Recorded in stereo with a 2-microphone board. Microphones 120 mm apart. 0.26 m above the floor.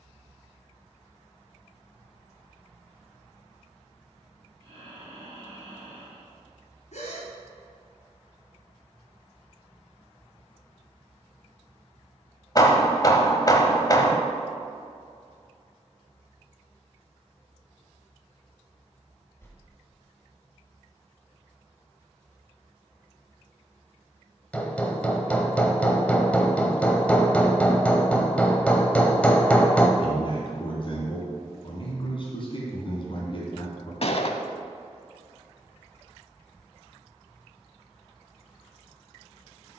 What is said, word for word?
In that for example, playing Bruce with Stapletons might be a path to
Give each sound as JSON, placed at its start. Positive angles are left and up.
{"t": 4.6, "sound": "breathing", "side_deg": -35, "distance_m": 3.0}
{"t": 6.9, "sound": "a gasp", "side_deg": 75, "distance_m": 2.5}
{"t": 12.6, "sound": "hammering", "side_deg": 30, "distance_m": 1.0}
{"t": 19.4, "sound": "a whoosh", "side_deg": 20, "distance_m": 1.4}
{"t": 24.5, "sound": "hammering", "side_deg": 10, "distance_m": 0.9}
{"t": 30.0, "sound": "a man speaking", "side_deg": 45, "distance_m": 2.5}
{"t": 34.0, "sound": "a gunshot", "side_deg": 55, "distance_m": 0.6}